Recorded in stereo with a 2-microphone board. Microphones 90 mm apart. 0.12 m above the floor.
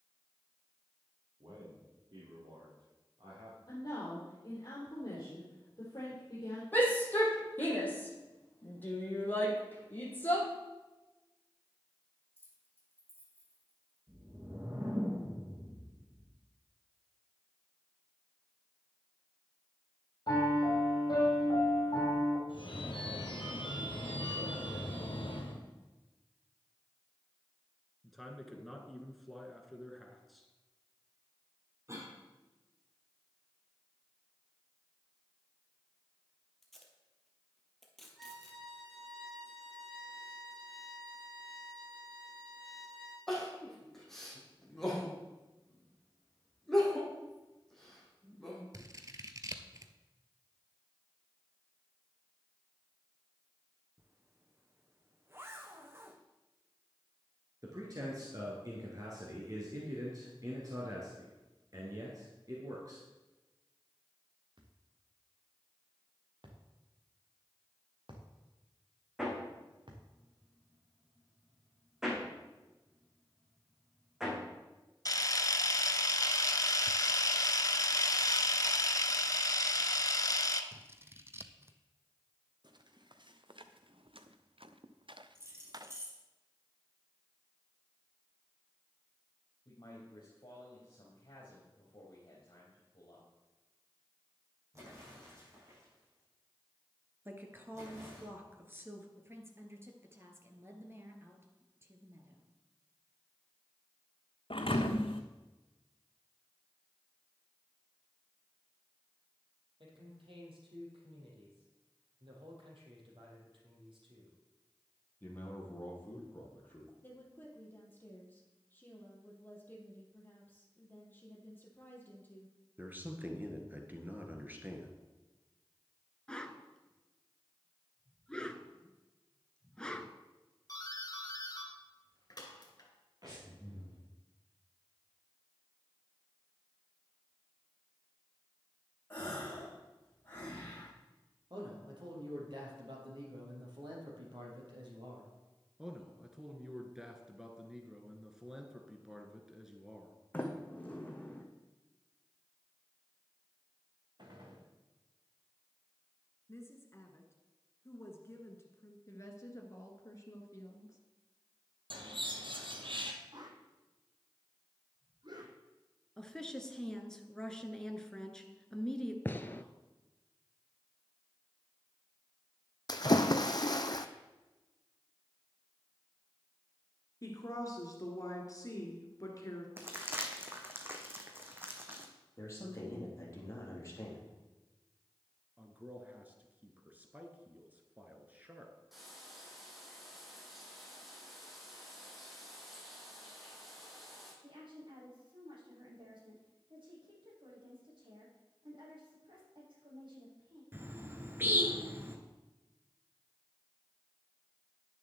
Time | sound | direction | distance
1.4 | a man speaking | 65° right (ahead or behind) | 4.5 m
3.7 | a woman speaking | 45° left (ahead or behind) | 3.5 m
6.7 | a shout | 20° left (ahead or behind) | 4 m
12.4 | keys jangling | 25° left (ahead or behind) | 4 m
14.1 | a whoosh | 40° right (ahead or behind) | 3 m
20.3 | a piano | 50° left (ahead or behind) | 3.5 m
22.5 | a phone ringing | 65° left (ahead or behind) | 2 m
28.0 | a man speaking | centre (ahead or behind) | 1.5 m
31.9 | a cough | 30° right (ahead or behind) | 3.5 m
36.6 | tape being pulled | 5° left (ahead or behind) | 2.5 m
38.2 | a violin | centre (ahead or behind) | 6 m
43.3 | crying | 5° left (ahead or behind) | 4 m
48.7 | scissors | 40° right (ahead or behind) | 0.9 m
54.0 | a zipper | 25° right (ahead or behind) | 1.2 m
57.6 | a man speaking | 40° right (ahead or behind) | 2 m
64.6 | a thud | 65° right (ahead or behind) | 2.5 m
69.2 | hammering | 5° right (ahead or behind) | 3.5 m
75.0 | a camera shutter | 40° left (ahead or behind) | 0.8 m
80.7 | scissors | 25° right (ahead or behind) | 0.8 m
82.6 | footsteps | 55° right (ahead or behind) | 1.7 m
85.3 | keys jangling | 30° right (ahead or behind) | 2.5 m
89.7 | a man speaking | 50° left (ahead or behind) | 3.5 m
94.7 | an explosion | 35° right (ahead or behind) | 6 m
97.2 | a woman speaking | 25° right (ahead or behind) | 1.9 m
99.2 | a woman speaking | 30° right (ahead or behind) | 2 m
104.5 | a thud | 75° left (ahead or behind) | 1.2 m
109.8 | a man speaking | 70° right (ahead or behind) | 3.5 m
115.2 | a man speaking | 20° left (ahead or behind) | 3 m
117.0 | a woman speaking | 20° left (ahead or behind) | 3 m
122.8 | a man speaking | 20° right (ahead or behind) | 1.7 m
126.3 | a whoosh | 10° left (ahead or behind) | 0.8 m
130.7 | a doorbell | 45° left (ahead or behind) | 2.5 m
133.2 | breathing | 45° right (ahead or behind) | 5 m
139.1 | a gasp | 20° left (ahead or behind) | 5 m
141.5 | a man speaking | 60° right (ahead or behind) | 4 m
145.8 | a man speaking | 5° right (ahead or behind) | 1.4 m
150.3 | a sliding door | 15° left (ahead or behind) | 1.7 m
154.2 | a gunshot | 55° right (ahead or behind) | 3 m
156.5 | a woman speaking | 30° left (ahead or behind) | 1.5 m
159.1 | a woman speaking | 35° left (ahead or behind) | 1.9 m
161.9 | a bird | 70° right (ahead or behind) | 1.6 m
163.3 | a whoosh | 50° right (ahead or behind) | 1.4 m
166.2 | a woman speaking | 5° left (ahead or behind) | 1.5 m
169.2 | a gunshot | 25° left (ahead or behind) | 0.6 m
172.9 | a splash | 50° left (ahead or behind) | 0.8 m
177.2 | a woman speaking | 40° left (ahead or behind) | 1.9 m
179.8 | crumpling | 25° right (ahead or behind) | 1.6 m
182.4 | a man speaking | 35° left (ahead or behind) | 3.5 m
185.6 | a man speaking | 20° right (ahead or behind) | 1.5 m
188.9 | frying | centre (ahead or behind) | 3.5 m
194.4 | a woman speaking | 65° right (ahead or behind) | 5.5 m
200.7 | a bird | 25° right (ahead or behind) | 1.2 m